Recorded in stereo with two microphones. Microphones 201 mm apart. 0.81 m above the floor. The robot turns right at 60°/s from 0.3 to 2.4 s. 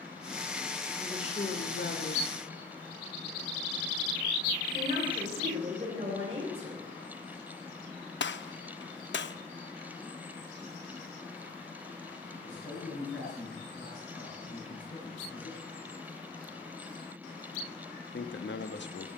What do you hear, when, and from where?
1.0 s a woman speaking: 15° left, 2 m; by 2.3 s 95° left, 2 m
4.7 s a woman speaking: 30° right (ahead or behind), 4.5 m
8.2 s a gunshot: 65° left (ahead or behind), 0.7 m
12.3 s a man speaking: 75° left (ahead or behind), 9.5 m
18.1 s a man speaking: 65° left (ahead or behind), 1.1 m